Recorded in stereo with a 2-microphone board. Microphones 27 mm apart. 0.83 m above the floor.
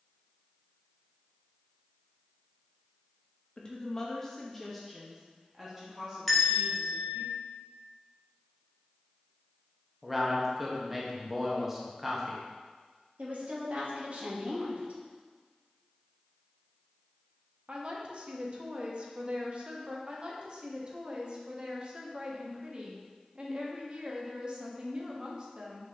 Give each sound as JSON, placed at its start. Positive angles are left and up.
{"t": 3.6, "sound": "a woman speaking", "side_deg": 35, "distance_m": 0.8}
{"t": 6.3, "sound": "a bell", "side_deg": 0, "distance_m": 1.2}
{"t": 10.0, "sound": "a man speaking", "side_deg": -10, "distance_m": 0.9}
{"t": 13.2, "sound": "a woman speaking", "side_deg": -60, "distance_m": 1.0}
{"t": 17.7, "sound": "a woman speaking", "side_deg": -40, "distance_m": 0.8}
{"t": 20.1, "sound": "a woman speaking", "side_deg": -35, "distance_m": 0.9}